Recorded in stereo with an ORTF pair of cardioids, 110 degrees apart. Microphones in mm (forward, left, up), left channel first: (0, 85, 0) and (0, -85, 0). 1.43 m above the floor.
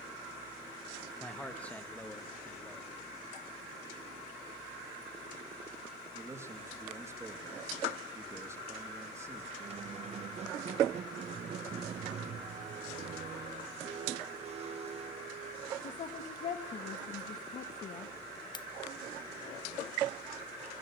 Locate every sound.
1.2 s a man speaking: 5° left, 1.6 m; by 3.0 s 10° left, 4 m
6.1 s a man speaking: 15° right, 3 m
9.6 s a squeak: 40° right, 0.9 m
15.8 s a woman speaking: 45° left, 2 m
18.5 s a pop: 30° left, 1.1 m